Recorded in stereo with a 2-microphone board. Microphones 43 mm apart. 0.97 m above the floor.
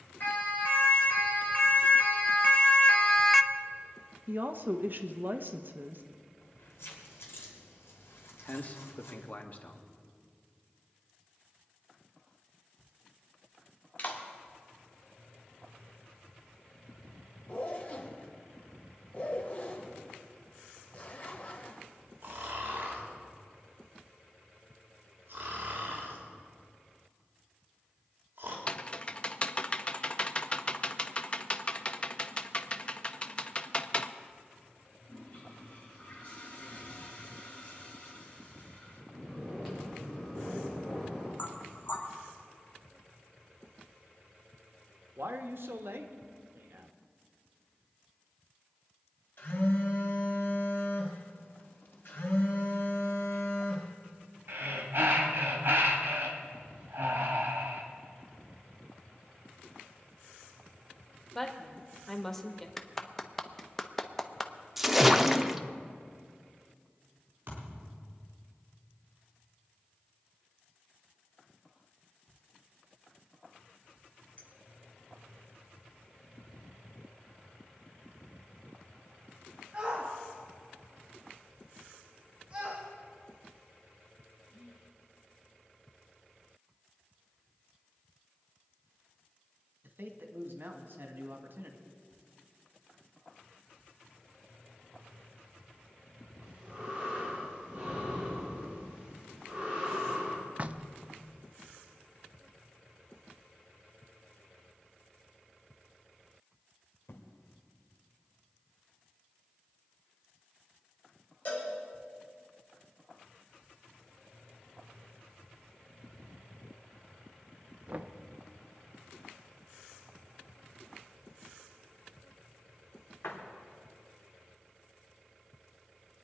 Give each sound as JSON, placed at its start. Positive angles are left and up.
{"t": 0.2, "sound": "a siren", "side_deg": 45, "distance_m": 4.0}
{"t": 4.3, "sound": "a woman speaking", "side_deg": -50, "distance_m": 0.9}
{"t": 6.4, "sound": "keys jangling", "side_deg": 80, "distance_m": 2.5}
{"t": 8.4, "sound": "a man speaking", "side_deg": 40, "distance_m": 1.3}
{"t": 14.0, "sound": "a clap", "side_deg": 45, "distance_m": 1.9}
{"t": 17.5, "sound": "a zipper", "side_deg": 40, "distance_m": 1.5}
{"t": 22.2, "sound": "snoring", "side_deg": -55, "distance_m": 3.0}
{"t": 28.7, "sound": "typing on a keyboard", "side_deg": 30, "distance_m": 0.6}
{"t": 35.0, "sound": "a toilet flushing", "side_deg": 30, "distance_m": 3.5}
{"t": 39.1, "sound": "snoring", "side_deg": 0, "distance_m": 5.5}
{"t": 41.4, "sound": "knocking", "side_deg": 55, "distance_m": 1.8}
{"t": 45.2, "sound": "a man speaking", "side_deg": -70, "distance_m": 1.2}
{"t": 49.4, "sound": "a phone buzzing", "side_deg": 65, "distance_m": 2.5}
{"t": 54.5, "sound": "breathing", "side_deg": -70, "distance_m": 2.0}
{"t": 61.4, "sound": "a woman speaking", "side_deg": 10, "distance_m": 1.6}
{"t": 62.8, "sound": "a clap", "side_deg": 10, "distance_m": 0.7}
{"t": 64.8, "sound": "a splash", "side_deg": -5, "distance_m": 0.7}
{"t": 67.5, "sound": "a thud", "side_deg": -50, "distance_m": 4.0}
{"t": 74.4, "sound": "a clink", "side_deg": 40, "distance_m": 1.7}
{"t": 79.7, "sound": "a shout", "side_deg": -30, "distance_m": 1.6}
{"t": 84.5, "sound": "whispering", "side_deg": 5, "distance_m": 7.5}
{"t": 89.8, "sound": "a man speaking", "side_deg": -60, "distance_m": 1.6}
{"t": 96.4, "sound": "breathing", "side_deg": -25, "distance_m": 3.5}
{"t": 100.6, "sound": "knocking", "side_deg": -35, "distance_m": 0.5}
{"t": 107.1, "sound": "an explosion", "side_deg": 75, "distance_m": 1.8}
{"t": 111.5, "sound": "a cowbell", "side_deg": 35, "distance_m": 5.5}
{"t": 117.9, "sound": "knocking", "side_deg": -40, "distance_m": 0.7}
{"t": 123.2, "sound": "a door slam", "side_deg": 75, "distance_m": 2.0}